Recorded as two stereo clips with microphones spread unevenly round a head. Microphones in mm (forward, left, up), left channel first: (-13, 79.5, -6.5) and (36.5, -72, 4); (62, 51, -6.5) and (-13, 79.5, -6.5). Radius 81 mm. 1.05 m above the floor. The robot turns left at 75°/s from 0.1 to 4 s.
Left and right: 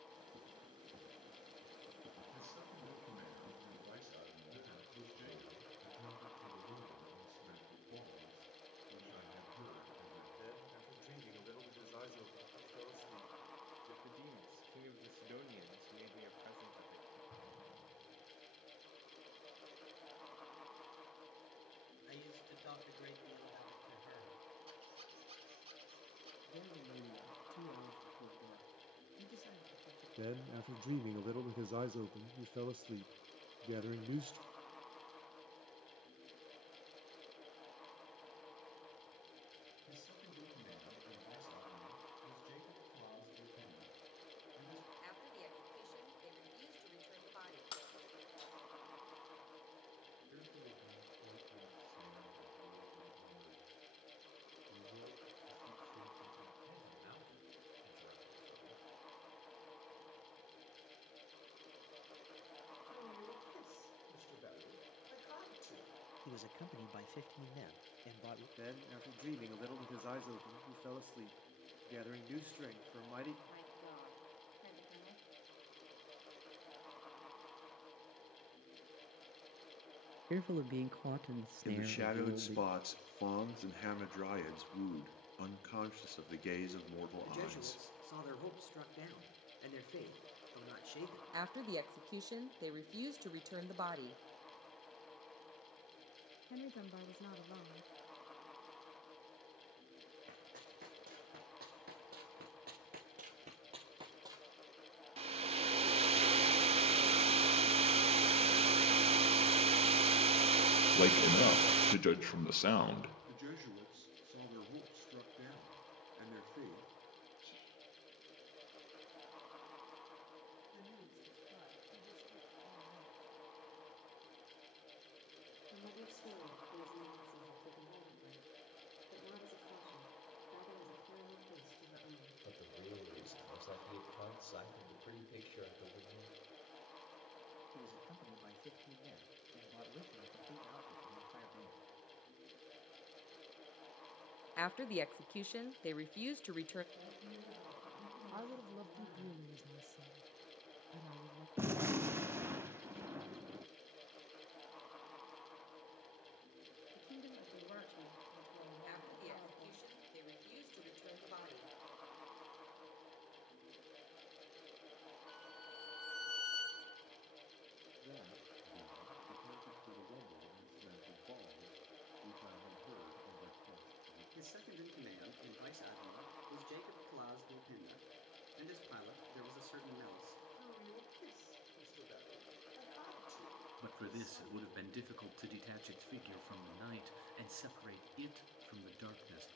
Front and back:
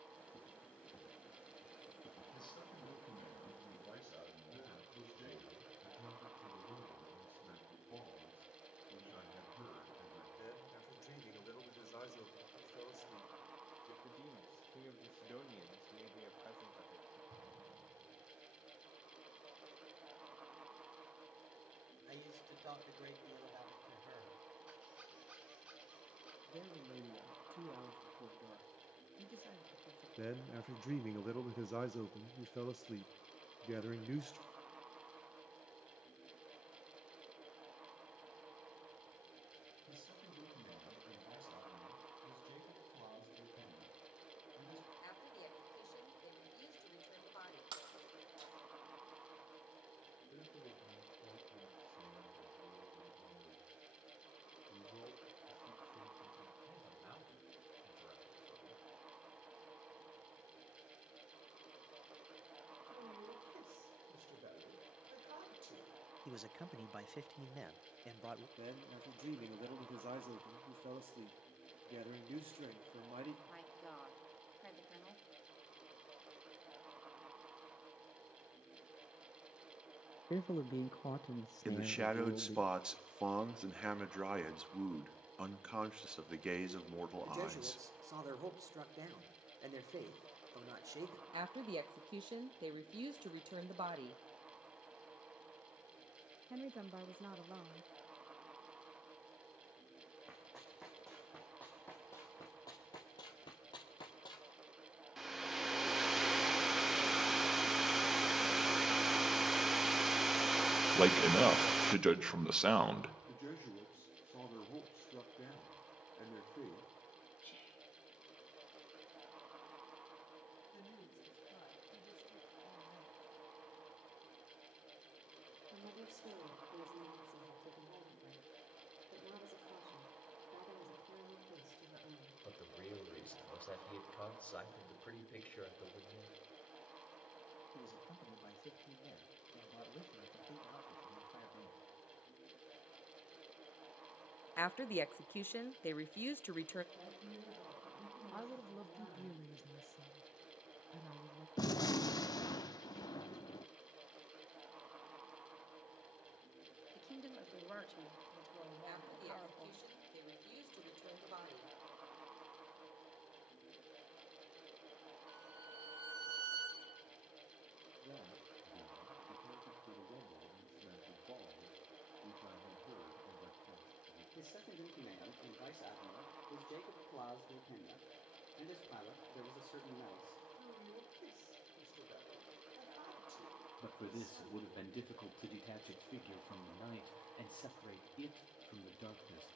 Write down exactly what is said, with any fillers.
The second operator from Vice Admiral Chris James accounted for the running of instrumental falls, which I had heard overhead. After drinking a little with the Zarzil, I fell asleep. Epidemius, king of the Sidonians, made me a present of it. I used to talk a great deal about it to her. Very late, two hours before dark, we decided to catch up. Then, after dreaming a little with his eyes open, he fell asleep, gathering new strength. His second-in-command and vice-admiral was Jacob Claus Buchanan, and his... After the execution, they refused to return the body. Fearful of being caught in its snares as worldly honor, he resolved to seek safety in... And a mountain, interrupted Tom. Throw you a kiss, Mister Beru. I had to. He was accompanied by fifteen men, and brought... Then, after dreaming a little with his eyes open, he fell asleep, gathering new strength for a mighty... My God, cried the colonel. Fearful of being caught in the snare. In the shadowed spots, fauns and hamadryads wooed, unconscious of the gaze of mortal eyes. The Jesuits saw their hopes struck down, and their faith, though not shaken. After the execution, they refused to return the body. Henry Dunbar was not alone. Like enough to judge from the sound. The Jesuits saw their hopes struck down, and their faith... The news had spread through districts all night. Her mother's story of crazy Nancy had taken hold of her, but not as a caution, rather as a parallel case to her own. But the real reason was that he had caught sight of the pretty picture at the windmill. He was accompanied by fifteen men, and brought with him a complete outfit for the entire band. After the execution, they refused to return... I would have loved you dearly as my son, and I would love you. The kingdom of Urartu had grown more After the powerful. Execution, they refused to return the body. That, then, accounted for the rumble of instrumental falls, which I had heard as I crossed the river. His second-in-command and vice-admiral was Jacob Claus Vilpenda, and as pilot there was a certain Mels. Throw you a kiss, Mister Beru. I had to. But for this it would have been difficult to detach its figure from the night and separate it from the darkness.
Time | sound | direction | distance
2.3 | a man speaking | 10° left | 5 m
4.5 | a man speaking | 95° right | 9.5 m
10.4 | a man speaking | 30° left | 3.5 m
14.0 | a man speaking | 105° right | 1.5 m
17.3 | an explosion | 165° right | 7 m
22.1 | a man speaking | 120° left | 3 m
24.7 | a squeak | 120° right | 1.6 m
26.5 | a man speaking | 95° left | 2.0 m
30.2 | a man speaking | 115° right | 0.6 m
39.9 | a man speaking | 155° left | 6 m
45.0 | a woman speaking | 20° left | 3.5 m
47.7 | breaking glass | 165° left | 2.5 m
50.3 | a man speaking | 75° right | 3.5 m
56.7 | a man speaking | 110° right | 5 m
62.9 | a man speaking | 175° right | 3.5 m
66.2 | a man speaking | 75° left | 0.6 m
68.6 | a man speaking | 155° right | 1.4 m
73.5 | a woman speaking | 65° left | 2.5 m
80.3 | a man speaking | 60° right | 0.5 m
81.7 | a man speaking | 80° left | 1.7 m
87.2 | a man speaking | 115° left | 2 m
91.3 | a woman speaking | 140° right | 0.8 m
96.5 | a woman speaking | 90° left | 0.7 m
100.3 | running footsteps | 115° right | 4 m
105.2 | a hair dryer | 110° right | 0.5 m
111.0 | a man speaking | 80° left | 1.8 m
113.3 | a man speaking | 95° right | 2 m
117.4 | whispering | 45° left | 1.2 m
120.7 | a woman speaking | straight ahead | 8 m
125.7 | a woman speaking | 165° left | 3 m
132.4 | a man speaking | 50° left | 3.5 m
137.7 | a man speaking | 15° left | 1.8 m
144.6 | a woman speaking | 35° left | 0.7 m
146.9 | a woman speaking | 120° right | 7 m
148.3 | a woman speaking | 105° right | 0.6 m
151.6 | a gunshot | 5° left | 0.7 m
156.9 | a woman speaking | 65° left | 2.5 m
158.8 | a woman speaking | 155° left | 3.5 m
165.3 | a violin | 165° right | 7.5 m
168.0 | a man speaking | 140° right | 2.5 m
174.3 | a man speaking | 85° right | 2.5 m
180.5 | a man speaking | straight behind | 4 m
183.8 | a man speaking | 85° right | 1.5 m